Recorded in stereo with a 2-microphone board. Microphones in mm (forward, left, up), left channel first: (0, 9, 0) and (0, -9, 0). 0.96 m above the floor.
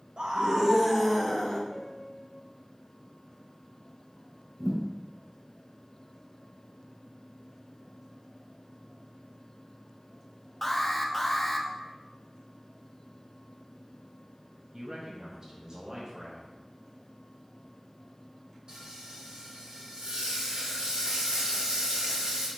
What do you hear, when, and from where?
0.2 s a scream: 60° right (ahead or behind), 0.7 m; by 1.6 s 25° left (ahead or behind), 0.9 m
1.7 s a piano: 35° left (ahead or behind), 0.8 m
4.6 s a thud: 10° left (ahead or behind), 2.0 m
10.6 s an alarm: 10° left (ahead or behind), 0.5 m
14.7 s a man speaking: 35° right (ahead or behind), 0.8 m
18.7 s frying: 60° right (ahead or behind), 1.4 m